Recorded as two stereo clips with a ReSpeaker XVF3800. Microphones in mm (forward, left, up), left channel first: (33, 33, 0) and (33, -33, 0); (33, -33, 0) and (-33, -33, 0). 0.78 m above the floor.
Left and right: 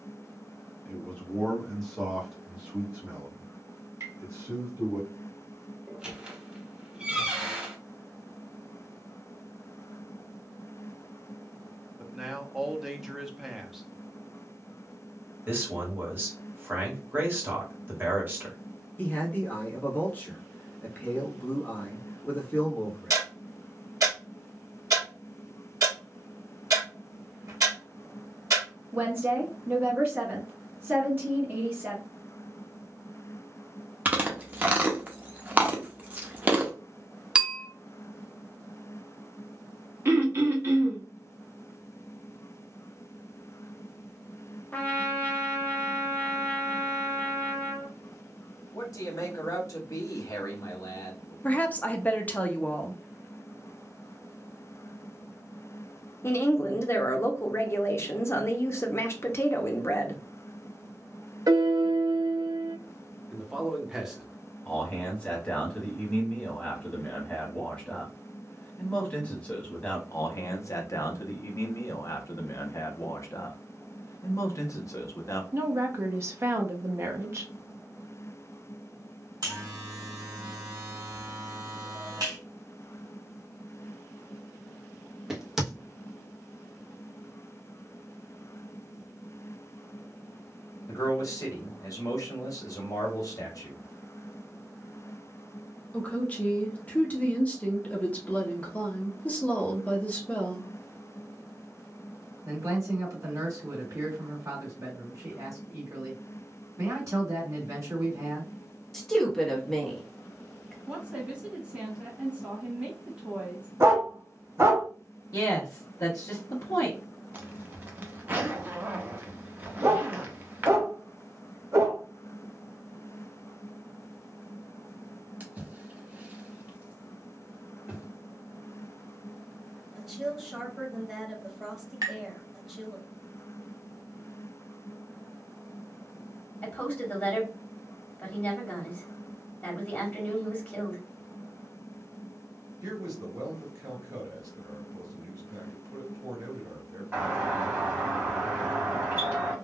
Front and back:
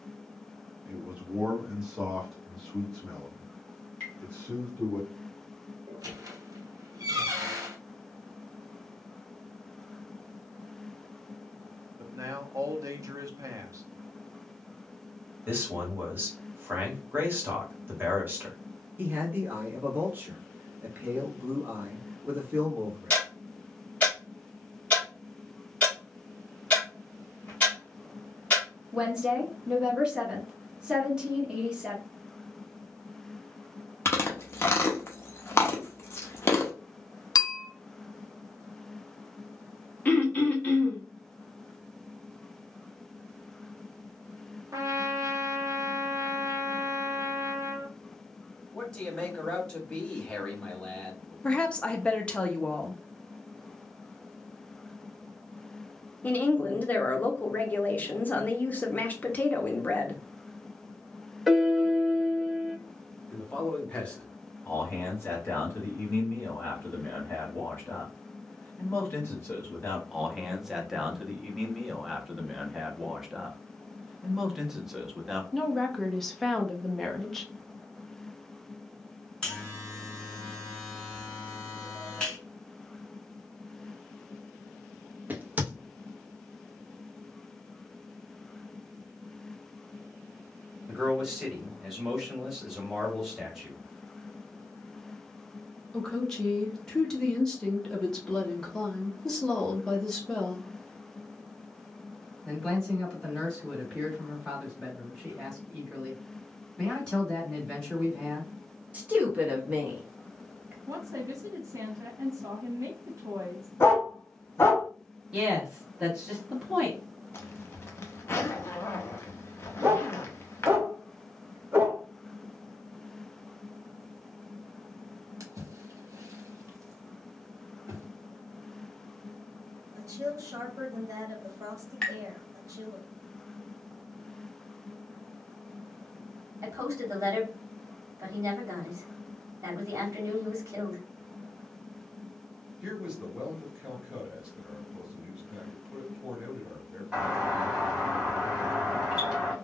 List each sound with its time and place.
0.8 s a man speaking: 130° left, 1.2 m; by 5.0 s 60° right, 1.8 m
4.0 s tapping: 70° right, 1.8 m
5.9 s a squeak: 165° right, 0.9 m
12.0 s a man speaking: 175° right, 0.7 m
15.5 s a man speaking: 135° right, 1.3 m
19.0 s a man speaking: 140° left, 1.0 m
23.1 s ticking: 65° right, 1.4 m
28.9 s a woman speaking: 115° right, 1.2 m
34.0 s chewing: 35° right, 0.7 m
37.4 s a bell: 15° right, 0.6 m
40.0 s throat clearing: 55° right, 0.8 m
44.7 s a trumpet: 155° left, 0.7 m
48.7 s a man speaking: 75° left, 1.3 m
51.4 s a woman speaking: 55° left, 0.5 m
56.2 s a woman speaking: 55° left, 0.6 m
61.5 s a piano: 90° right, 0.6 m
63.3 s a man speaking: 20° right, 0.9 m
64.7 s a man speaking: 30° left, 1.1 m
70.1 s a man speaking: 100° left, 0.7 m
75.5 s a woman speaking: 85° right, 0.6 m
79.4 s a buzzer: 75° right, 1.6 m
85.3 s a crack: 165° right, 0.7 m
90.9 s a man speaking: 95° left, 1.4 m
95.9 s a woman speaking: 65° left, 0.8 m
102.5 s a man speaking: 75° right, 1.9 m
108.9 s a woman speaking: 170° left, 1.0 m
110.9 s a woman speaking: 160° right, 1.2 m
113.8 s a dog barking: 50° right, 1.5 m
115.3 s a woman speaking: 105° left, 1.1 m
117.3 s a zipper: 40° right, 0.6 m
119.8 s a dog barking: 125° right, 0.8 m
125.4 s a splash: 150° right, 0.8 m
129.9 s a woman speaking: 175° right, 1.1 m
132.0 s tapping: 75° right, 0.7 m
136.6 s a woman speaking: 150° left, 1.4 m
142.8 s a man speaking: 105° right, 1.8 m
147.1 s a doorbell: 115° right, 1.5 m